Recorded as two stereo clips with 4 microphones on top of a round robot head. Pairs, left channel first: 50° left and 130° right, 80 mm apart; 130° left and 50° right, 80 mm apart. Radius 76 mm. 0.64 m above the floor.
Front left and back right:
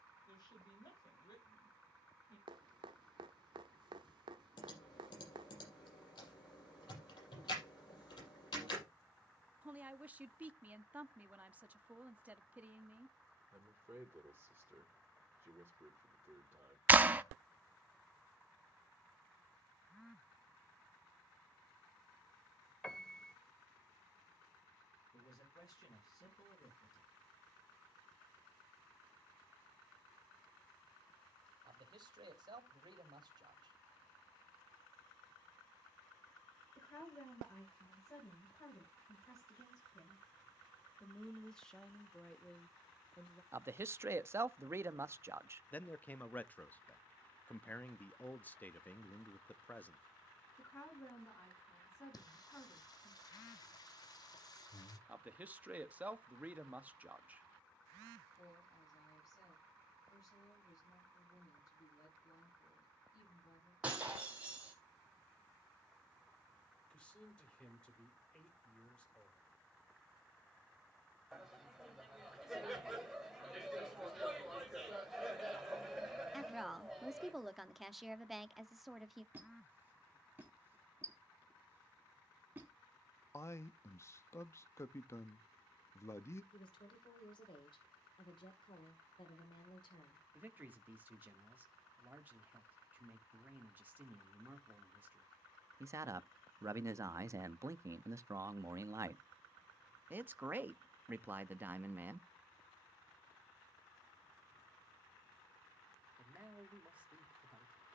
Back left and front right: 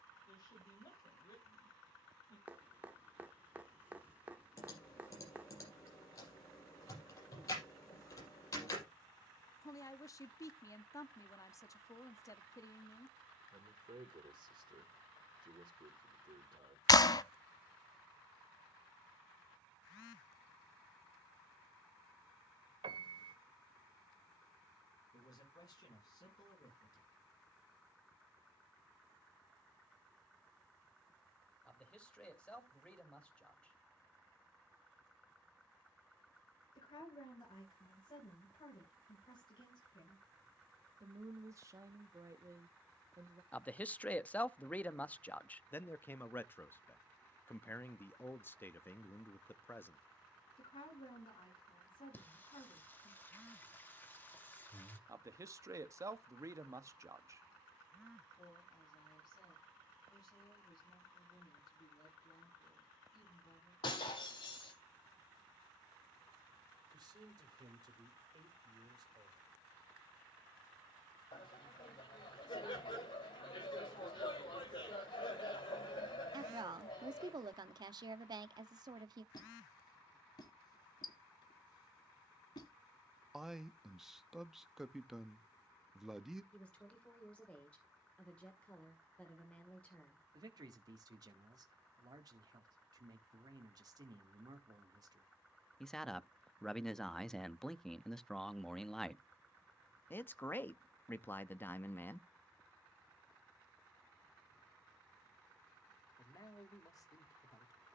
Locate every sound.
0.2 s a woman speaking: 90° left, 9 m
2.5 s dripping: 120° right, 1.0 m
4.6 s typing on a keyboard: 80° left, 6 m
9.6 s a woman speaking: 165° left, 0.9 m
13.5 s a man speaking: 60° right, 2.5 m
16.9 s a clap: 165° left, 0.7 m
22.8 s a piano: 30° right, 1.7 m
25.1 s a man speaking: 95° left, 6.5 m
31.6 s a man speaking: 155° right, 3 m
36.8 s a woman speaking: 100° left, 8.5 m
41.0 s a woman speaking: 25° right, 1.2 m
43.5 s a man speaking: 170° right, 0.6 m
45.7 s a man speaking: 100° left, 0.6 m
50.6 s a woman speaking: 110° left, 7 m
52.1 s singing: 70° left, 1.5 m
55.1 s a man speaking: 65° right, 1.0 m
58.4 s a woman speaking: 95° left, 7.5 m
63.8 s breaking glass: 155° left, 1.9 m
66.9 s a man speaking: 25° right, 2.5 m
71.3 s laughter: 140° left, 4 m
76.3 s a woman speaking: 40° right, 1.1 m
79.3 s a squeak: 165° left, 3 m
83.3 s a man speaking: 30° left, 0.8 m
86.5 s a woman speaking: 55° left, 2 m
90.3 s a man speaking: 65° right, 2 m
95.8 s a man speaking: 150° right, 0.7 m
100.1 s a man speaking: straight behind, 0.6 m
106.2 s a man speaking: 160° left, 2 m